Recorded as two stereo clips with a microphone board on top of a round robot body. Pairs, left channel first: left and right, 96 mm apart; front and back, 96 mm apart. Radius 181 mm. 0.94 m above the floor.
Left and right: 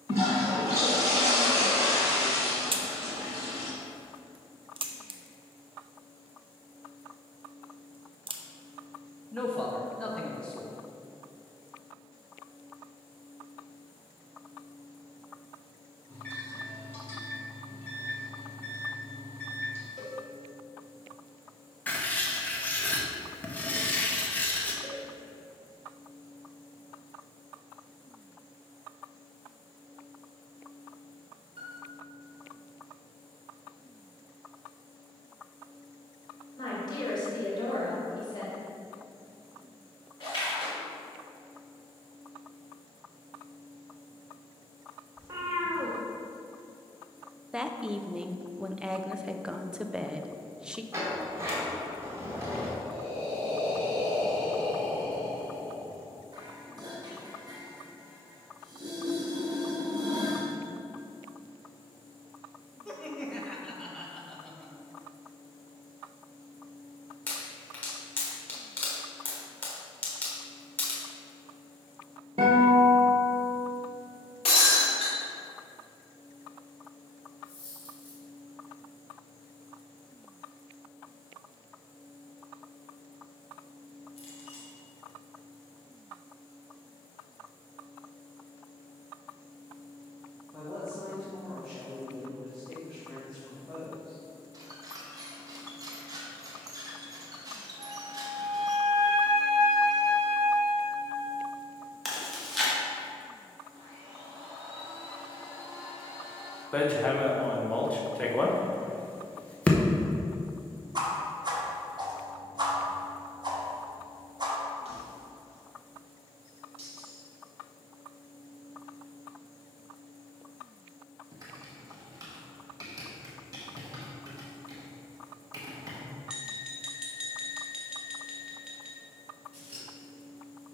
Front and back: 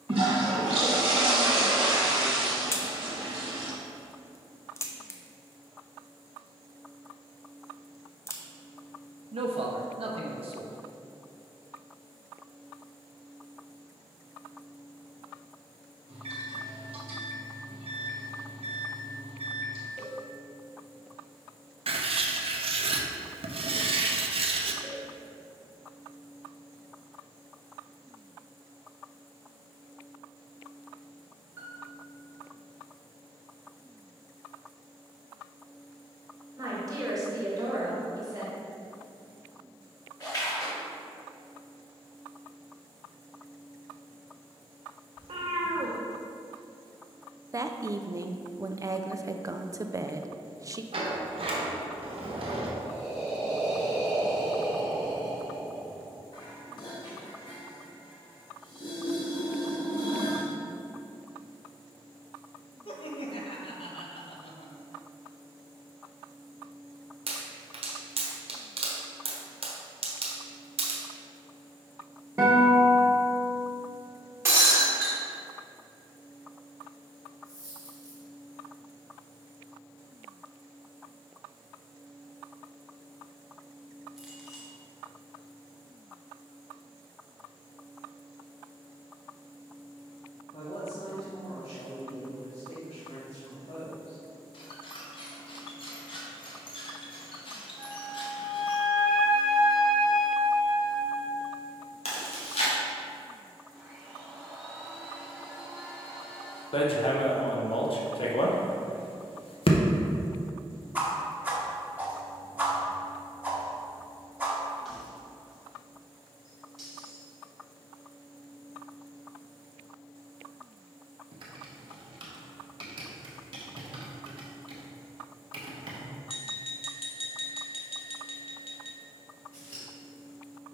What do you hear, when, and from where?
0.1 s a toilet flushing: 150° right, 1.3 m
2.7 s a crack: 60° right, 0.6 m
9.3 s a man speaking: 170° left, 0.7 m
16.1 s a microwave: 160° left, 1.1 m
20.0 s a cowbell: straight ahead, 1.9 m
21.9 s writing: 165° left, 0.6 m
24.8 s a cowbell: 5° right, 1.3 m
31.6 s a piano: 110° right, 1.1 m
36.6 s a woman speaking: 130° left, 1.9 m
40.2 s a splash: 50° left, 2.0 m
45.2 s a cat meowing: 150° right, 0.6 m
47.5 s a woman speaking: 165° right, 0.5 m
50.9 s a sliding door: 150° right, 0.9 m
52.8 s breathing: 95° right, 0.5 m
56.3 s dishes clattering: 45° right, 0.8 m
62.9 s laughter: 10° left, 1.3 m
67.3 s a pop: 160° left, 1.1 m
72.4 s a guitar: 115° right, 0.8 m
74.5 s breaking glass: 120° left, 1.1 m
77.5 s a dropped coin: 50° left, 2.0 m
84.2 s a clink: 95° left, 0.5 m
90.5 s a woman speaking: 5° left, 1.6 m
94.5 s a squeak: 35° right, 0.5 m
97.8 s a flute: 100° right, 0.7 m
102.0 s chewing: straight ahead, 1.3 m
103.7 s a blender: 75° right, 0.5 m
106.7 s hammering: 15° left, 0.8 m
111.0 s a whoosh: 110° right, 1.2 m
114.8 s keys jangling: 90° right, 1.2 m
121.3 s typing on a keyboard: 145° right, 0.7 m
126.3 s tapping: 10° right, 1.1 m
129.5 s scissors: 65° right, 0.8 m